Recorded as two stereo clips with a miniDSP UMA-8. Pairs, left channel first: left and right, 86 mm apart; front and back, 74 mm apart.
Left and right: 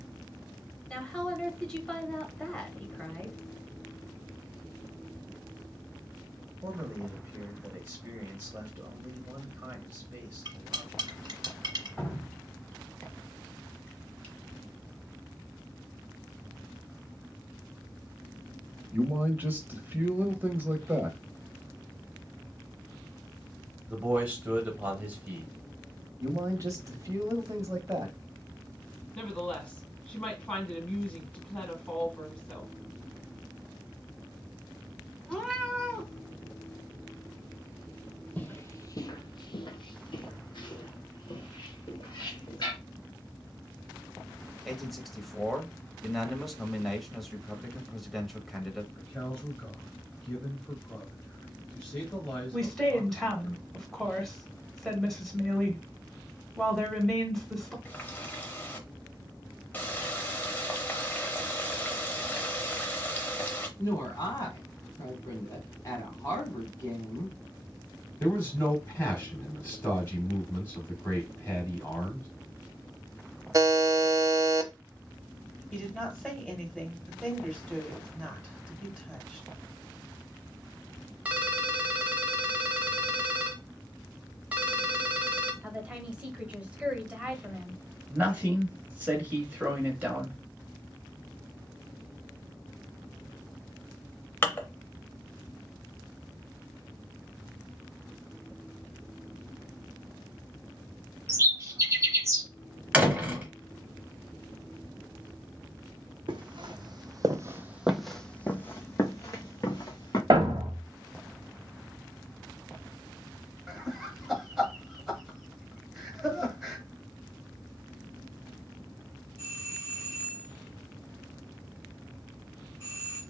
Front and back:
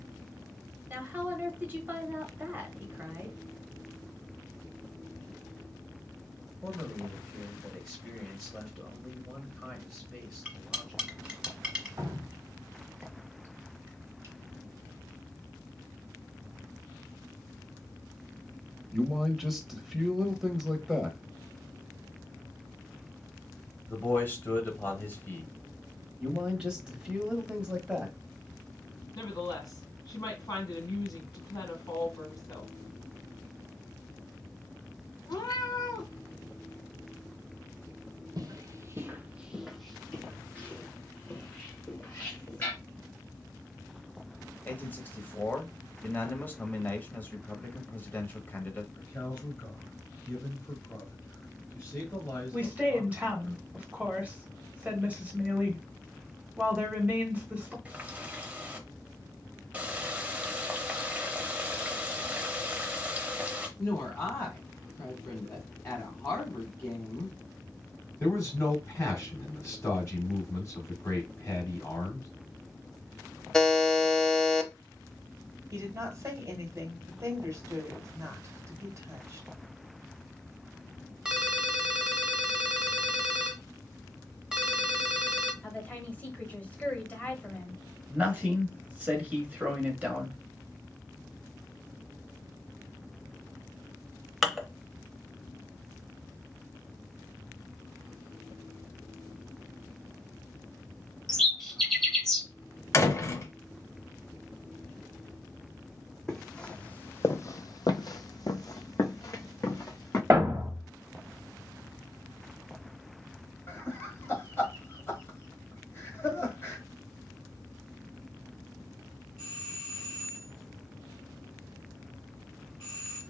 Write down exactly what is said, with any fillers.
"Now how on earth did you find out that?" he cried. Formerly it appeared that experience left only one kind of space in logic. You mind just a few little things like that? The boy stood upon his feet. You mind just a few little things like that? Nevertheless, she might find it amusing to plan a fall for herself. eighteen sixty-four, unanimous nomination as Republican presidential candidate. The cows were gone, given for provender, to save the lives. We stay in town, of course, said Missus Maley, while there remains the stock. Nor I, cried Brenda, at a Harvard game. There was no passion in the stodgy movements of the great Paddy Arms. He did not say anything, but they understood it was not to be touched. How the tiny sea creatures scurried to hide from him. Nothing, said he, throwing it down.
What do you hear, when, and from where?
0.9 s a woman speaking: 160° left, 1.2 m
6.6 s a man speaking: 95° right, 1.0 m
10.4 s cutlery clinking: 105° right, 1.3 m
12.0 s dripping: 160° left, 1.2 m
18.9 s a man speaking: 100° right, 0.9 m
23.9 s a man speaking: 35° right, 1.4 m
26.2 s a man speaking: 105° right, 1.1 m
29.1 s a woman speaking: 15° left, 2.5 m
35.3 s a cat meowing: 10° left, 1.4 m
38.4 s footsteps: 160° left, 0.6 m; by 42.8 s 55° left, 2 m
44.6 s a man speaking: straight ahead, 0.9 m
49.0 s a man speaking: 15° left, 1.4 m
52.5 s a woman speaking: 165° left, 1.4 m
57.9 s a running tap: 130° left, 0.8 m
63.8 s a woman speaking: 45° left, 1.9 m
68.2 s a man speaking: 35° left, 2 m
73.5 s a buzzer: 80° right, 0.7 m
75.7 s a woman speaking: 170° right, 1.8 m
81.2 s a ringtone: 115° right, 0.8 m
85.6 s a woman speaking: 35° right, 1.1 m
88.1 s a man speaking: 135° right, 1.4 m
94.4 s dishes clattering: 90° left, 0.7 m
101.3 s a bird: 80° right, 0.9 m
102.9 s a door slam: 25° right, 1.2 m
106.3 s footsteps: 85° right, 0.9 m; by 110.2 s 45° left, 1.4 m
110.3 s a thud: 125° right, 1.3 m
113.7 s laughter: 5° right, 1.6 m
119.4 s a doorbell: 70° left, 2 m